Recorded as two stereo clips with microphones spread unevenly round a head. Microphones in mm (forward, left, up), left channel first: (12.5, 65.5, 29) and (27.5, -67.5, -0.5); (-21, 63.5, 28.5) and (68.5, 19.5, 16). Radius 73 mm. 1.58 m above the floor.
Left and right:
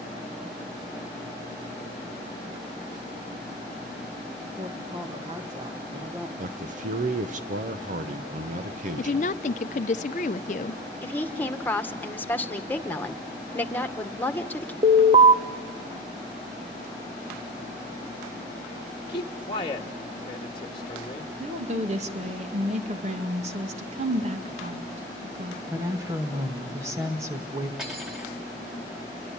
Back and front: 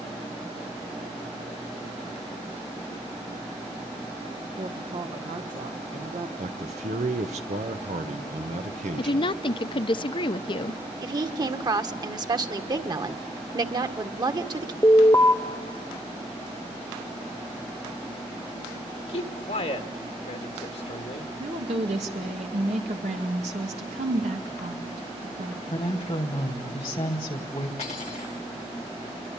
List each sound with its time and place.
4.6 s a woman speaking: 25° right, 2.0 m
6.4 s a man speaking: 50° right, 1.2 m
9.0 s a woman speaking: 125° left, 0.7 m
11.0 s a woman speaking: 20° left, 1.7 m
14.8 s an alarm: 130° right, 0.9 m
19.1 s a man speaking: 150° left, 1.9 m
21.4 s a woman speaking: 45° right, 2 m
25.7 s a woman speaking: 155° right, 2.0 m
27.8 s cutlery clinking: 175° right, 2.5 m